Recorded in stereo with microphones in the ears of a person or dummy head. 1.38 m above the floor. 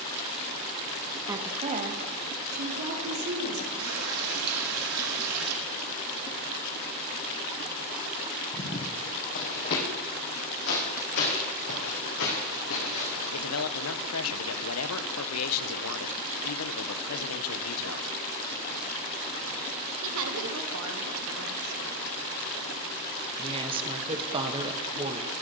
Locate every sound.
1.3 s a woman speaking: 15° right (ahead or behind), 1.1 m; by 3.7 s 55° right (ahead or behind), 4.5 m
3.8 s a running tap: 80° right, 2 m
8.5 s footsteps: 35° left (ahead or behind), 3.5 m; by 13.2 s 75° left (ahead or behind), 6.5 m
13.3 s a man speaking: 75° left (ahead or behind), 1.0 m
20.0 s a woman speaking: 75° right (ahead or behind), 2.5 m
23.4 s a woman speaking: 30° right (ahead or behind), 1.6 m